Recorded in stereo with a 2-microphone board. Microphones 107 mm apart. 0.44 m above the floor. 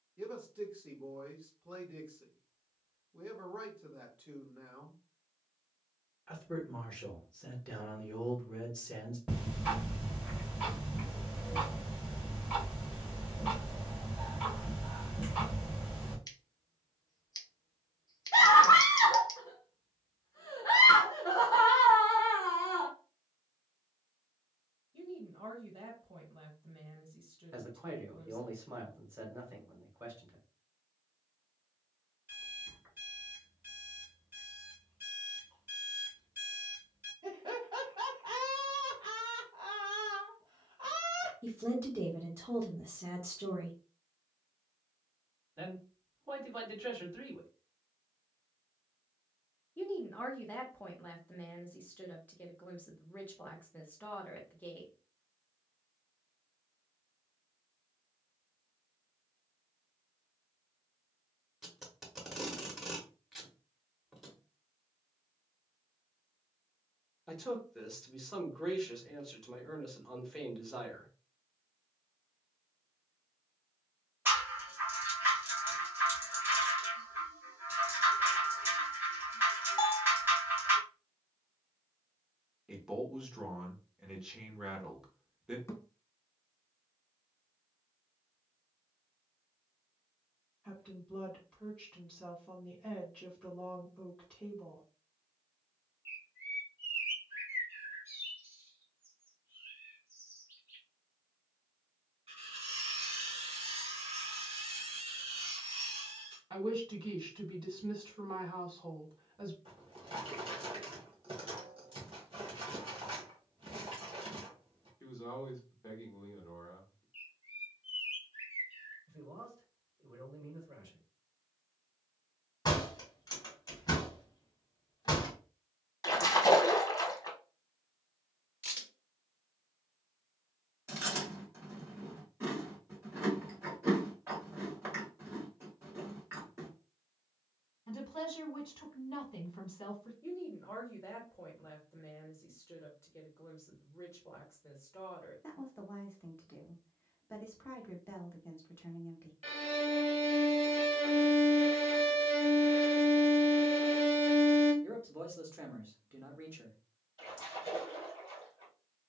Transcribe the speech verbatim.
Give us Dixie, boys, play Dixie. We have a right to that tune now. Cuthbert Marshall sat down on the old red sands. You needn't argue that point, laughed the man as he stood. As the Quadio, he only smiled and said nothing when they questioned him. He fled to David and told him the sad story. Then why divide the treasure three-way? You needn't argue that point, laughed the man as he stood up to get a glimpse of the rich blacksmith's daughter at the gate. I took this to be some gracious answer to my earnest and unfeigned desire. A bolt was drawn, and a chain rattled. Then Captain Blood perched himself on the edge of the long oak table. I wish De Guiche to be dismissed from my household, as he was always begging Leonora. If we lost, it would only mean a thrashing. And a pleasure which took nothing from self. You needn't argue that point, laughed the man as he stood up to get a glimpse of the rich blacksmith's daughter. That was the wise thing to do, but his pride rebelled against returning empty. Europe's voiceless tremors do not reach her.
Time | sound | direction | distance
0.2 | a man speaking | 15° right (ahead or behind) | 1.1 m
6.3 | a man speaking | 10° left (ahead or behind) | 1.1 m
9.3 | ticking | 10° right (ahead or behind) | 1.8 m
16.3 | scissors | 35° left (ahead or behind) | 0.5 m
18.3 | a scream | 30° left (ahead or behind) | 0.9 m
24.9 | a woman speaking | 50° right (ahead or behind) | 1.6 m
27.5 | a man speaking | 20° right (ahead or behind) | 1.1 m
32.3 | an alarm clock | 20° right (ahead or behind) | 1.9 m
37.2 | laughter | 45° right (ahead or behind) | 1.4 m
41.4 | a woman speaking | 25° right (ahead or behind) | 1.0 m
45.6 | a man speaking | 25° right (ahead or behind) | 2 m
49.8 | a woman speaking | 15° left (ahead or behind) | 0.8 m
61.6 | tape being pulled | centre (ahead or behind) | 0.9 m
67.3 | a man speaking | 5° left (ahead or behind) | 1.0 m
74.2 | a rattle | 20° right (ahead or behind) | 1.4 m
79.8 | a bell | 40° left (ahead or behind) | 1.3 m
82.7 | a man speaking | 5° right (ahead or behind) | 0.8 m
85.7 | a thud | 25° left (ahead or behind) | 0.6 m
90.6 | a woman speaking | 10° left (ahead or behind) | 1.5 m
96.0 | a bird | 25° right (ahead or behind) | 1.4 m
102.3 | cutlery clinking | 65° right (ahead or behind) | 1.3 m
106.5 | a woman speaking | 45° right (ahead or behind) | 1.7 m
109.7 | a drawer | 55° right (ahead or behind) | 1.4 m
115.0 | a man speaking | 30° left (ahead or behind) | 0.9 m
117.1 | a bird | 70° left (ahead or behind) | 0.8 m
119.1 | a man speaking | 40° right (ahead or behind) | 1.6 m
122.7 | a door slam | 35° left (ahead or behind) | 1.1 m
126.0 | a splash | 35° left (ahead or behind) | 0.5 m
128.6 | a crack | 20° right (ahead or behind) | 2 m
130.9 | chewing | 25° right (ahead or behind) | 1.8 m
137.9 | a woman speaking | 50° left (ahead or behind) | 1.4 m
140.2 | a woman speaking | 25° left (ahead or behind) | 1.0 m
145.4 | a woman speaking | 20° left (ahead or behind) | 0.7 m
149.4 | a violin | 85° right | 0.8 m
154.8 | a man speaking | 20° right (ahead or behind) | 0.8 m
157.2 | a splash | 45° right (ahead or behind) | 2 m